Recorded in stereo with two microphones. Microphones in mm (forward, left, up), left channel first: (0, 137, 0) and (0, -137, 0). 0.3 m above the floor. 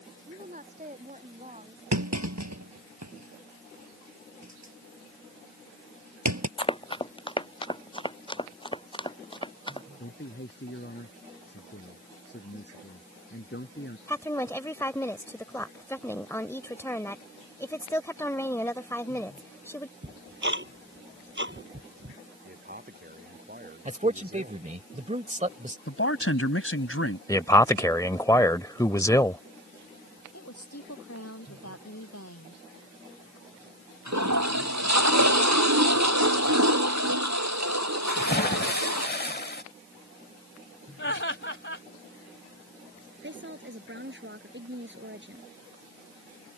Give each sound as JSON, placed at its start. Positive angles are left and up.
{"t": 0.3, "sound": "a woman speaking", "side_deg": -30}
{"t": 1.9, "sound": "a clunk", "side_deg": -75}
{"t": 6.6, "sound": "running footsteps", "side_deg": 20}
{"t": 10.0, "sound": "a man speaking", "side_deg": 40}
{"t": 14.1, "sound": "a woman speaking", "side_deg": 10}
{"t": 20.0, "sound": "ticking", "side_deg": -45}
{"t": 22.4, "sound": "a man speaking", "side_deg": -35}
{"t": 23.9, "sound": "a man speaking", "side_deg": -25}
{"t": 25.9, "sound": "a man speaking", "side_deg": 55}
{"t": 27.3, "sound": "a man speaking", "side_deg": 10}
{"t": 30.3, "sound": "a woman speaking", "side_deg": 60}
{"t": 34.1, "sound": "a toilet flushing", "side_deg": -80}
{"t": 38.1, "sound": "a splash", "side_deg": 35}
{"t": 41.0, "sound": "laughter", "side_deg": 45}
{"t": 43.2, "sound": "a woman speaking", "side_deg": -45}